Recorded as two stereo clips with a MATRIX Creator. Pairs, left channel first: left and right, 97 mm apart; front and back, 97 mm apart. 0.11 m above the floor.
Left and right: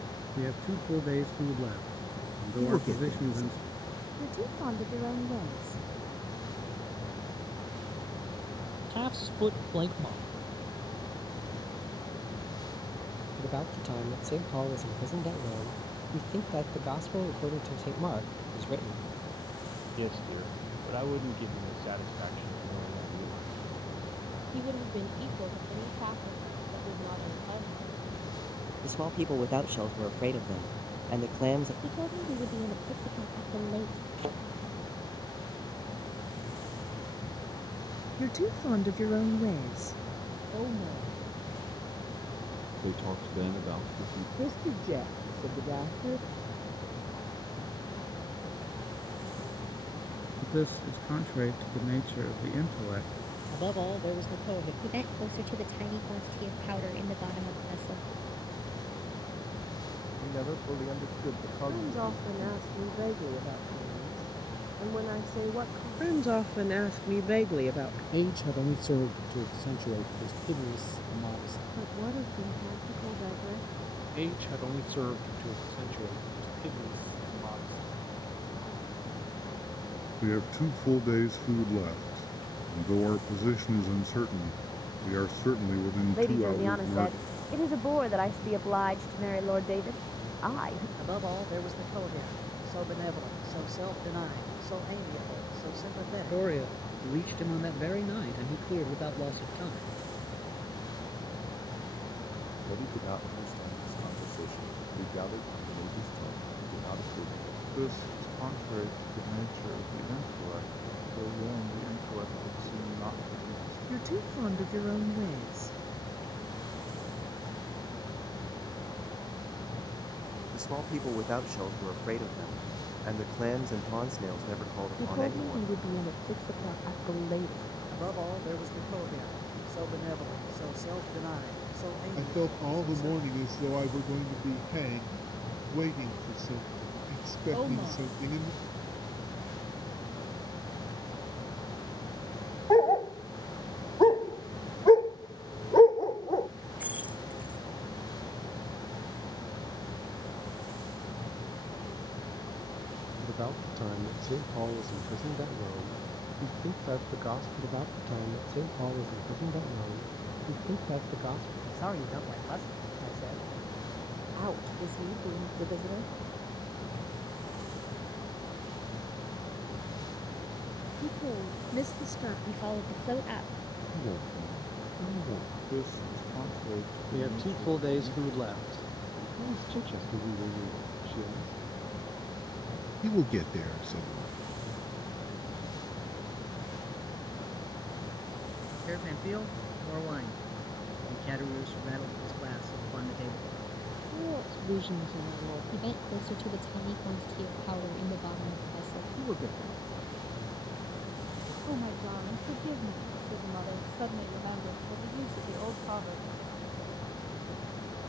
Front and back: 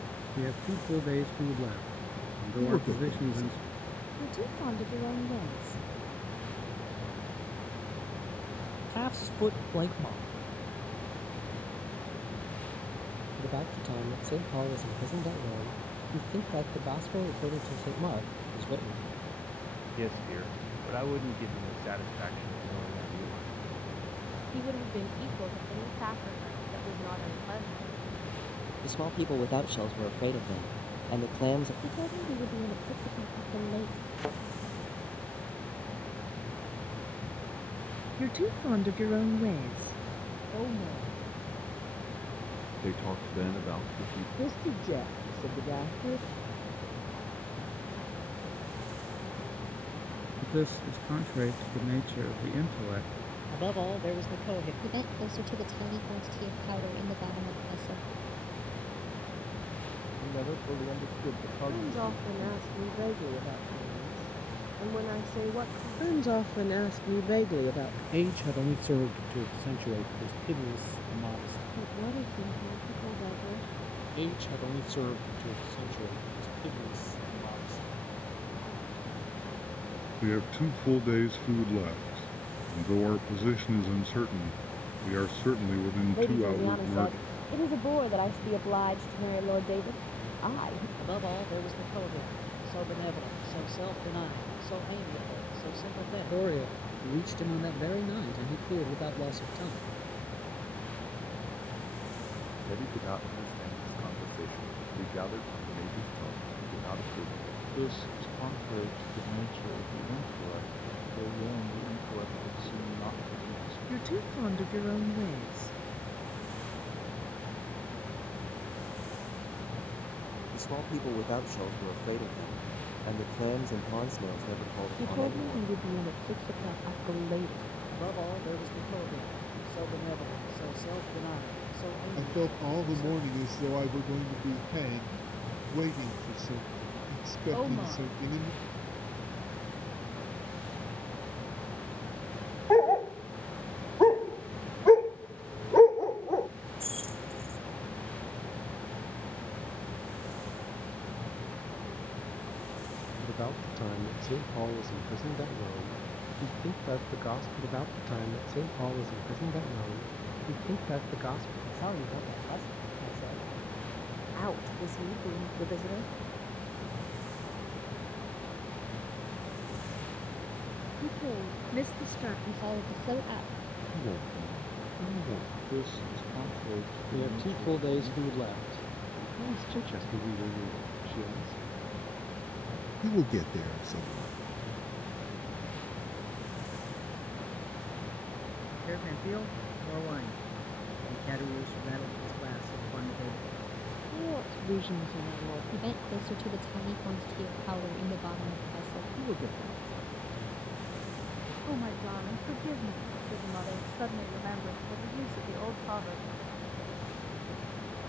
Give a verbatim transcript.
We have two full days' food left, and though our Look at positions those. in They're too fond of their own ways. Calf's foot like mine. But about the time that Saint Paul was imprisoned at Rome, you think that the Gospel according to Saint Mark was written. Yes, dear, but I wouldn't give him the satisfaction of knowing I realized it. He would have been equal to any sacrifice that was not unpleasant. The small people without shells were afraid of them, and the clams... He told me he would be in a pit with them at the lake. You're too fond of your own ways. Omar. They talked then about the future. Mister Jack, said the bastard. But this is contrary to the nature of the intellect. Above all, there was the Kohen. He bent closer to the tiny quantity of powder in the bottom of the vessel. He never fully understood the cardinal. Friends often ask me vaguely about Cornelius, and when I say what con- Friends often ask me vaguely about... Age had only served to accentuate his pitiless modesty. But what a syntactical digression. Age had only served to accentuate his pitiless modesty. We have two full days' food left, and though our position is uncertain, we are certainly within Lady two hours' margin. Said, it is a bore that I should be obliged to marry Lord David. I, who... Above all, there was the Kohen, so benevolent, so self-denying, so amiable, so sympathetic. Or ill. He reached him on that very night, and he cleared without loss of time. Teddy could not understand this conversation, but he gathered from the Major's tone that he did not approve of it. This is contrary to the nature of the intellect, though then the intellect would seem not to be disturbed. You're too fond of your own ways. The small people without shells were afraid of them, and the clams and pond snails never called upon anyone. He told me he would be in at six o'clock at the latest. Above all, there was the Kohen, so benevolent, so self-denying, so amiable. I felt all so the morning as though I were going to be hanged, waiting for something, expecting Omar. something, and... But about the time that Saint Paul was imprisoned at Rome, you'd think that the gospel... But about the time that Saint Paul was imprisoned at Rome, you'd think that the gospel... I'm sorry you got that fussy, I said. Out, was he? Boomed the visitor. He pulled, missed the strap. He followed the float up. He won't move. He won't move. This is contrary to the... We have two full days' food left. How is Chichester really doing? She asked. He will get there, said the mother. Herr Pamphile, more wine. Any caterers for battle? This glass upon the table. What visions in our Lord? He bent closer to the tiny quantity of powder in the bottom of the vessel. He will get there. Oh, my darling, forgive me, said the mother, suddenly remembering that the use of the old proverb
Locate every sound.
0.4 s a man speaking: 130° right
2.6 s a man speaking: 25° left
4.2 s a woman speaking: 25° right
8.9 s a man speaking: 60° right
13.4 s a man speaking: straight behind
20.0 s a man speaking: 115° right
24.5 s a woman speaking: 105° right
28.8 s a man speaking: 25° right
31.8 s a woman speaking: 10° right
34.2 s a thud: 90° right
38.2 s a woman speaking: 115° left
40.5 s a woman speaking: 65° right
42.8 s a man speaking: 70° right
44.4 s a woman speaking: 40° right
50.4 s a man speaking: 135° left
53.5 s a man speaking: 75° left
54.8 s a woman speaking: 160° right
60.2 s a man speaking: 30° left
61.7 s a woman speaking: 135° right
66.0 s a woman speaking: 15° right
68.1 s a man speaking: 110° left
71.8 s a woman speaking: 30° right
74.2 s a man speaking: 15° right
80.2 s a man speaking: 65° left
86.2 s a woman speaking: 5° left
91.0 s a man speaking: 40° right
96.3 s a man speaking: 20° left
102.7 s a man speaking: 75° left
107.6 s a man speaking: 30° right
113.9 s a woman speaking: 65° right
120.5 s a man speaking: 10° right
125.0 s a woman speaking: 140° left
127.9 s a man speaking: 30° right
132.2 s a man speaking: 140° right
137.5 s a woman speaking: 105° right
142.7 s a dog barking: 55° left
146.8 s keys jangling: 165° right
153.2 s a man speaking: 45° right
157.6 s a man speaking: 85° right
161.6 s a man speaking: 5° left
164.3 s a woman speaking: 60° right
171.0 s a woman speaking: 70° left
172.5 s a woman speaking: 160° left
173.9 s a man speaking: 60° left
175.6 s a man speaking: 145° left
177.1 s a man speaking: straight ahead
179.4 s a man speaking: 100° right
183.0 s a man speaking: 15° left
188.9 s a man speaking: 10° right
194.1 s a woman speaking: 75° right
195.7 s a woman speaking: 100° left
199.2 s a man speaking: 175° right
201.7 s a woman speaking: 120° right